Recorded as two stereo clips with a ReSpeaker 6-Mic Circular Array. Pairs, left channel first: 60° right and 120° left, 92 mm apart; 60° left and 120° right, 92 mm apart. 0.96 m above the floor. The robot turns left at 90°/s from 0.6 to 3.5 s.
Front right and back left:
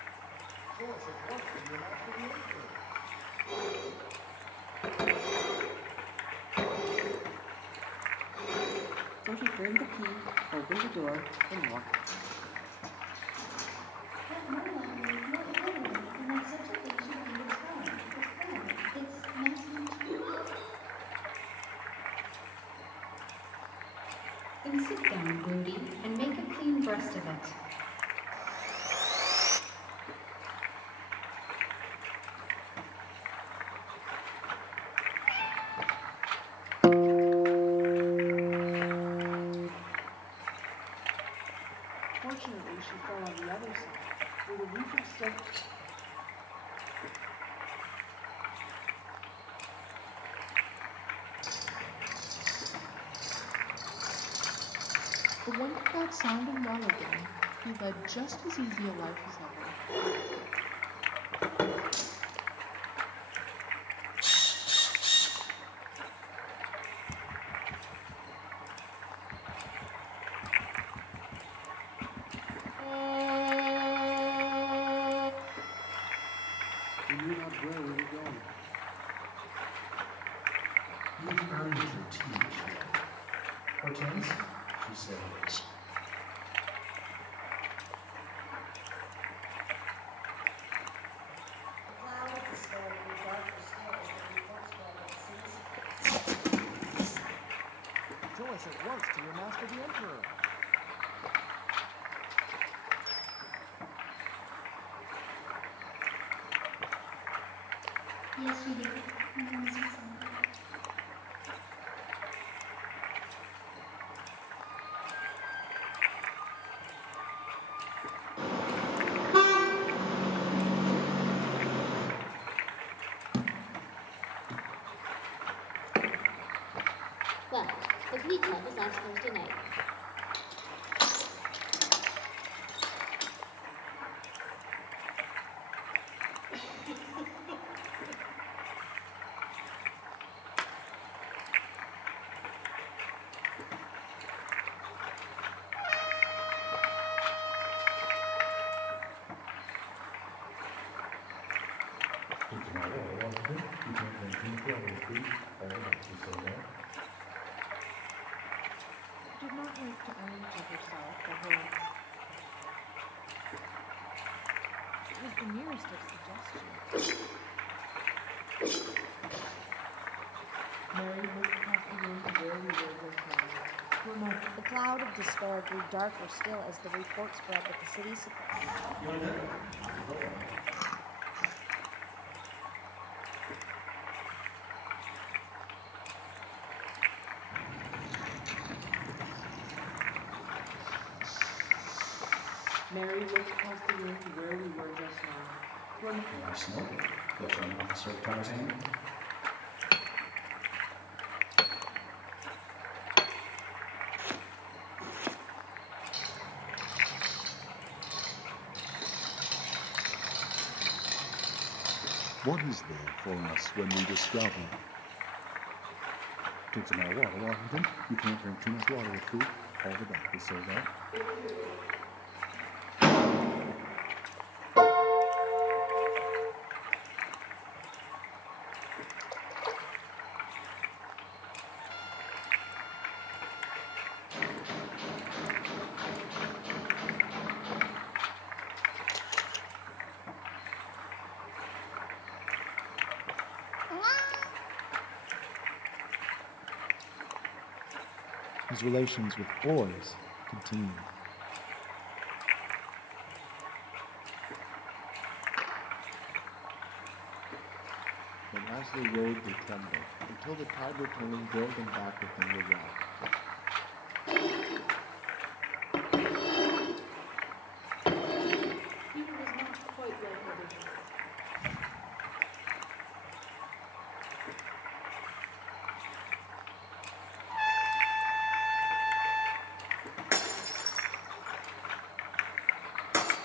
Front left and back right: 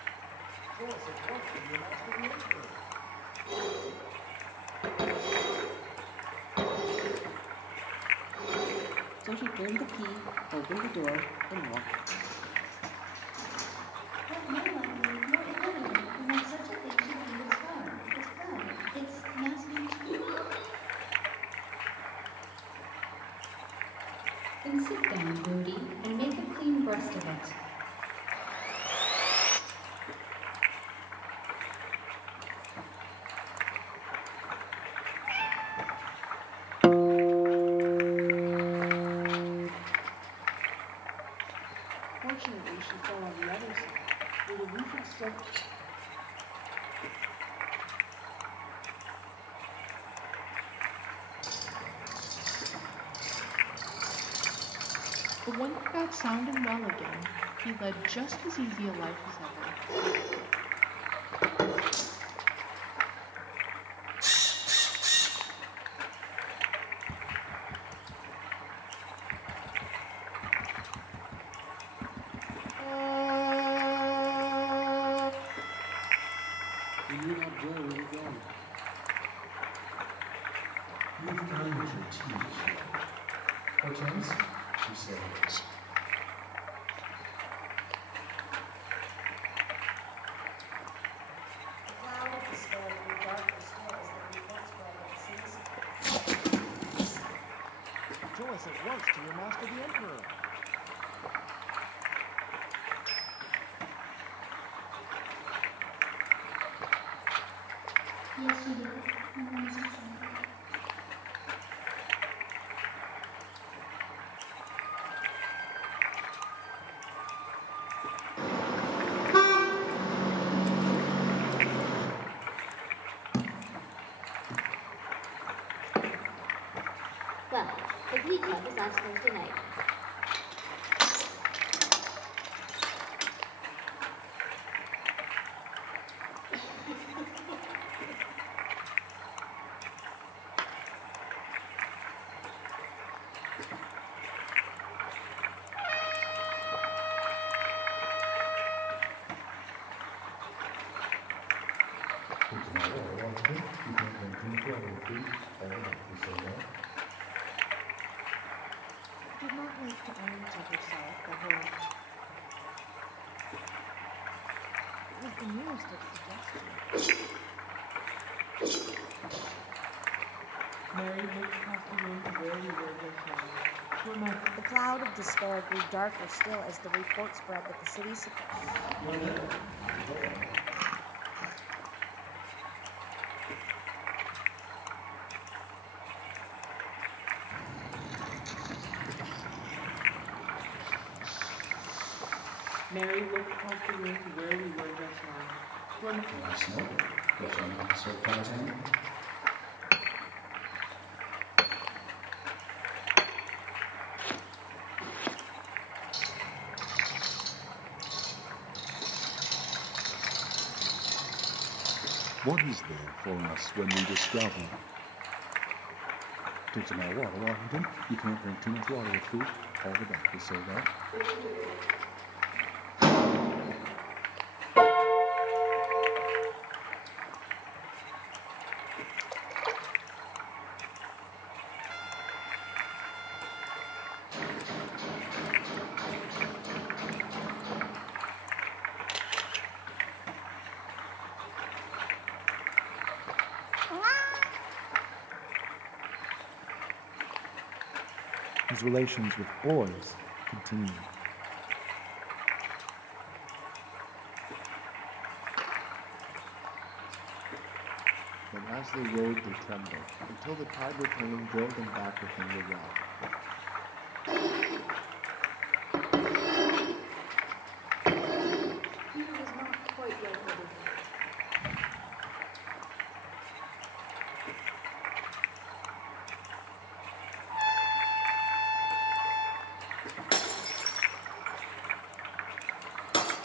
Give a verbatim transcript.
So she turned the key, opened the door, and walked. But my mother is more elegant and has such a picture on this phone. It's fun. It's nasty. Then sit down, Rudy, and make a clean breast of it. Fortunately, she fell on the other side, where the roof had stretched. But when he got sound and well again, he led just as easy a life as ever. We knew not where we were going. You've earned your tea, Shell. Hortense, she said. The cloud of despair grew darker still as the report spread that the city's... Show us at once to your master the Emperor. Yes, you did. I'm most excited. Well, the Glee Club was last Thursday night. Till tomorrow, all watch it. You can't drink too much water with food. All the doctors say that. She did not like to own to herself that her... It was the nearest that she guessed to. Mary looked across the room to where we were just now. Remember, the cloud of despair grew darker still as the report spread that the city's... Wonder, I go on. Mary looked across the room to where we were just now. Rem- May I smoke? Question, Officer Tarzan. What is there for us when we discover? Take some more water, Washington. You can't drink too much water with food. All the doctors say that. His relations with boys continued. But as they rowed, they trembled, until the tide returning drove them back within the rock. Peter was not quite well fed information.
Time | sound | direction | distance
0.7 | a man speaking | 60° right | 6.5 m
3.5 | dishes clattering | 135° right | 6 m
9.2 | a woman speaking | 55° left | 1.5 m
12.1 | a cupboard door | straight ahead | 5 m
14.3 | a woman speaking | 145° left | 8 m
20.1 | a giggle | 80° left | 10 m
24.6 | a woman speaking | 140° right | 4.5 m
28.3 | sawing | 120° left | 0.8 m
35.2 | a cat meowing | 50° right | 7 m
36.8 | a guitar | 165° left | 0.6 m
42.2 | a woman speaking | 140° right | 2 m
45.4 | a clink | 95° right | 1.6 m
51.4 | a clink | 85° left | 2.5 m
55.5 | a woman speaking | 15° right | 1.9 m
59.9 | dishes clattering | 5° left | 2 m
61.9 | crumpling | 95° left | 1.9 m
64.2 | a drill | 65° right | 3 m
67.1 | tapping | 120° right | 2 m
72.8 | a violin | 115° left | 1.2 m
75.4 | a violin | 155° left | 6 m
77.1 | a man speaking | 115° right | 1.6 m
81.2 | a man speaking | 140° right | 6.5 m
85.5 | whispering | 20° left | 0.9 m
91.9 | a woman speaking | 105° left | 5 m
95.8 | tape being pulled | 60° left | 1.9 m
98.3 | a man speaking | 80° left | 0.9 m
103.1 | a bicycle bell | 60° left | 9.5 m
108.4 | a woman speaking | 150° right | 8.5 m
114.6 | a flute | 115° left | 10 m
118.4 | a car horn | 100° left | 7.5 m
123.3 | a thud | 115° left | 1.1 m
127.5 | a woman speaking | 55° right | 3 m
130.3 | crushing | 40° right | 1.4 m
136.5 | a giggle | 30° left | 3.5 m
140.6 | a clap | 155° right | 1.9 m
145.8 | a trumpet | 5° right | 2 m
152.5 | a man speaking | 60° left | 3 m
159.3 | a woman speaking | 10° left | 1.9 m
161.8 | a violin | 120° right | 1.4 m
165.1 | a woman speaking | 160° right | 1.4 m
166.9 | a whoosh | 135° right | 3 m
170.9 | a woman speaking | 165° left | 1.6 m
174.6 | a woman speaking | 110° left | 0.7 m
178.5 | a bicycle bell | 55° left | 6 m
180.7 | chewing | 75° right | 0.7 m
187.5 | footsteps | 10° right | 1.1 m
192.9 | a woman speaking | 170° left | 1.8 m
196.3 | a man speaking | 155° right | 8 m
199.9 | hammering | 70° right | 0.7 m
204.2 | chopping | 105° left | 0.7 m
206.1 | a clink | 45° left | 2.5 m
212.4 | a man speaking | 95° right | 0.6 m
213.9 | a camera shutter | 30° right | 3 m
216.7 | a man speaking | 85° left | 0.7 m
221.1 | a door slam | 165° right | 8.5 m
224.8 | a piano | 130° left | 0.6 m
229.2 | a splash | 25° right | 1.3 m
231.8 | a trumpet | 35° right | 1.6 m
234.3 | a gunshot | 165° right | 9 m
239.1 | a camera shutter | 45° right | 0.9 m
243.9 | a cat meowing | 55° right | 0.6 m
248.7 | a man speaking | 55° right | 0.5 m
255.6 | a clap | 140° right | 8 m
258.5 | a man speaking | 75° right | 1.1 m
264.3 | dishes clattering | 70° right | 1.6 m
269.1 | a woman speaking | 70° right | 3 m
271.6 | a thud | 110° right | 3 m
277.5 | a trumpet | 155° right | 2 m
280.3 | breaking glass | 60° left | 2.0 m